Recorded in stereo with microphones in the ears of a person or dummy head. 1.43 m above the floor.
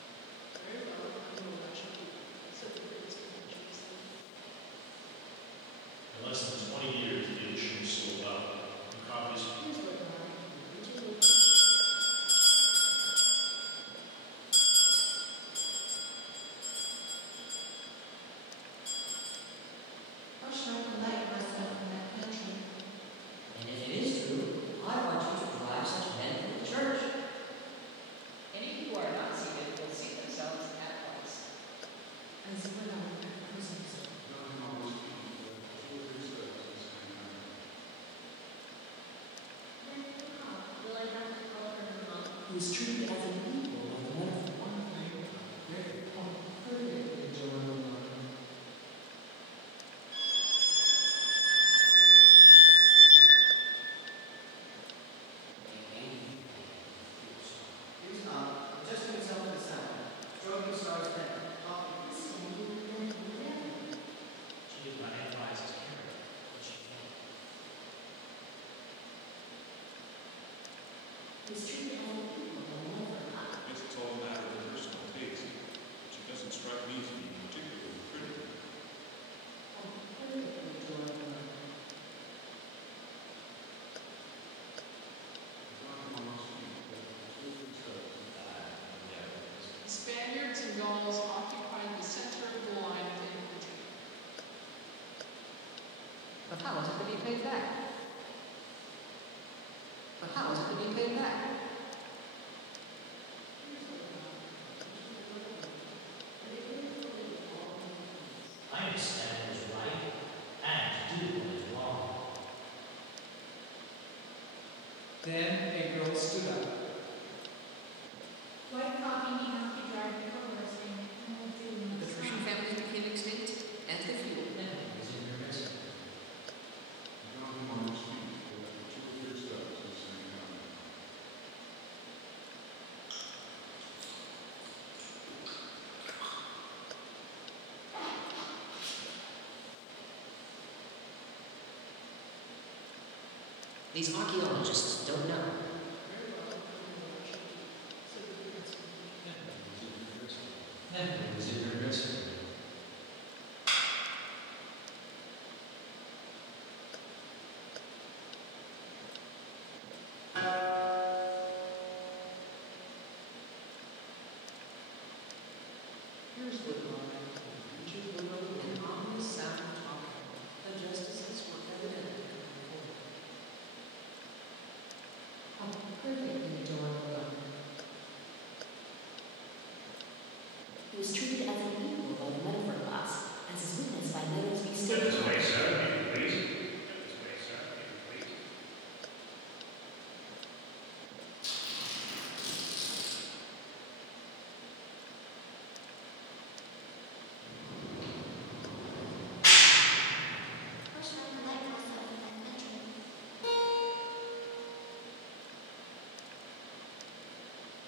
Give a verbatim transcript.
In less than twenty years, the industry sold out. Copies. Who is treated as an equal by the one of one thing, very perfect enjoyable life. He's not adjusting himself to the sound, stroking Star's head, talking, listening, and then she did not analyze his character, but she did. He's treated as an equal. It's all a matter of personal taste. She doesn't strike me as being particularly critical. The Spaniards and Gauls occupied the center of the line of infantry. But how is it to be paid back? But how is it to be paid back? I understand what is right and do what is wrong. Then a girl stood up. White coffee need not be dried before roasting. The Persian families became extinct, and the fuel memory was in your recipe. These archaeologists don't know. Memory was in your recipe. Here's what mine, which is the road and ominous sound of talking. The justices were evident. Perfectly adorable woman. He was treated as an equal by the metaphor class, as is witnessed by Meadows v. State. This way, sir, if you please. This way, sir, if you please.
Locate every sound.
0.6 s a woman speaking: 35° left (ahead or behind), 0.6 m
6.1 s a man speaking: 35° right (ahead or behind), 1.3 m
9.6 s a woman speaking: 75° right (ahead or behind), 1.0 m
11.2 s a bell: 25° left (ahead or behind), 1.3 m
15.5 s a bell: 5° left (ahead or behind), 1.0 m
20.4 s a woman speaking: 60° right (ahead or behind), 1.9 m
23.5 s a man speaking: 5° left (ahead or behind), 1.2 m
28.5 s a woman speaking: 15° right (ahead or behind), 0.7 m
32.4 s a woman speaking: 10° right (ahead or behind), 0.9 m
34.2 s a man speaking: 70° right (ahead or behind), 1.6 m
39.8 s a woman speaking: 10° right (ahead or behind), 1.7 m
42.5 s a woman speaking: 35° left (ahead or behind), 0.7 m
44.5 s a man speaking: 85° right, 1.1 m
46.1 s a woman speaking: 15° right (ahead or behind), 1.6 m
50.1 s a violin: 15° right (ahead or behind), 0.6 m
55.6 s a man speaking: 65° right (ahead or behind), 1.8 m
58.0 s a man speaking: 55° right (ahead or behind), 1.5 m
62.0 s a woman speaking: 20° left (ahead or behind), 1.6 m
64.7 s a man speaking: 70° left (ahead or behind), 0.9 m
71.4 s a woman speaking: 30° left (ahead or behind), 1.8 m
73.5 s a man speaking: 35° left (ahead or behind), 0.6 m
79.7 s a woman speaking: 25° right (ahead or behind), 1.8 m
85.7 s a man speaking: 30° left (ahead or behind), 1.2 m
88.3 s a man speaking: centre (ahead or behind), 0.8 m
89.8 s a woman speaking: 70° right (ahead or behind), 1.0 m
96.5 s a man speaking: 5° left (ahead or behind), 0.5 m
100.2 s a man speaking: 80° right, 0.8 m
103.6 s a woman speaking: 30° right (ahead or behind), 1.4 m
108.7 s a man speaking: 20° right (ahead or behind), 1.5 m
115.2 s a woman speaking: 40° left (ahead or behind), 0.6 m
118.7 s a woman speaking: centre (ahead or behind), 1.4 m
121.9 s a man speaking: 50° right (ahead or behind), 0.5 m
124.5 s a man speaking: 35° right (ahead or behind), 1.9 m
127.2 s a man speaking: 35° right (ahead or behind), 0.5 m
133.1 s chewing: 35° right (ahead or behind), 1.1 m
137.9 s a zipper: 5° left (ahead or behind), 1.0 m
143.9 s a man speaking: 35° right (ahead or behind), 0.6 m
146.0 s a woman speaking: 40° left (ahead or behind), 0.7 m
149.2 s a man speaking: 30° left (ahead or behind), 0.7 m
150.9 s a man speaking: 65° right (ahead or behind), 1.9 m
153.7 s a clap: 25° right (ahead or behind), 1.7 m
160.3 s a guitar: 55° right (ahead or behind), 1.9 m
166.3 s a woman speaking: 5° right (ahead or behind), 0.7 m
168.6 s a woman speaking: 70° right (ahead or behind), 0.8 m
175.6 s a woman speaking: 65° right (ahead or behind), 1.1 m
180.9 s a woman speaking: 5° left (ahead or behind), 0.7 m
184.9 s a man speaking: 45° right (ahead or behind), 1.4 m
186.9 s a man speaking: 55° right (ahead or behind), 0.9 m
191.4 s tearing paper: 75° left (ahead or behind), 0.9 m
197.4 s snoring: 70° left (ahead or behind), 1.0 m
199.3 s a clap: 15° left (ahead or behind), 0.7 m
200.9 s a woman speaking: 75° left (ahead or behind), 0.8 m
203.4 s a guitar: 45° left (ahead or behind), 0.8 m